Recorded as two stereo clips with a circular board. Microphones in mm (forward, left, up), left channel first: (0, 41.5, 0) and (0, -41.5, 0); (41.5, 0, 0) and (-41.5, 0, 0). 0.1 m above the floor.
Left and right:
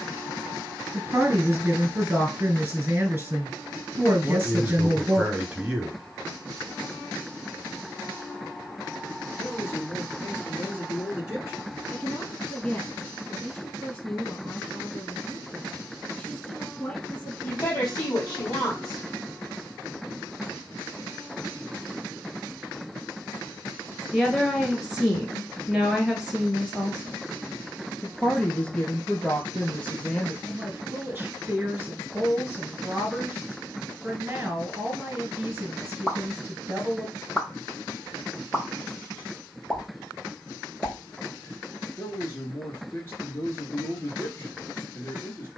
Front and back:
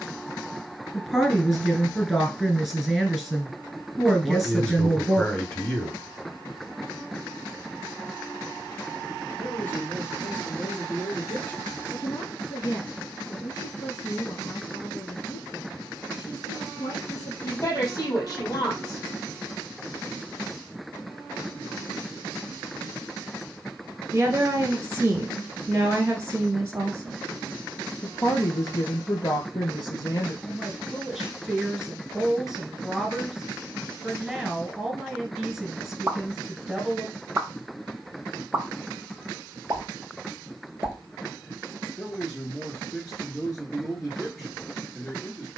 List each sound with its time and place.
0.9 s a woman speaking: 90° right, 1.5 m
4.2 s a man speaking: 50° right, 1.1 m
9.4 s a man speaking: 55° left, 2.5 m
11.9 s a woman speaking: 25° left, 2 m
17.4 s a woman speaking: 40° left, 3 m
24.1 s a woman speaking: 175° left, 1.2 m
28.0 s a woman speaking: 20° left, 2.5 m
30.4 s a woman speaking: 105° right, 1.4 m
36.1 s a pop: 145° left, 0.8 m
42.0 s a man speaking: 85° left, 1.3 m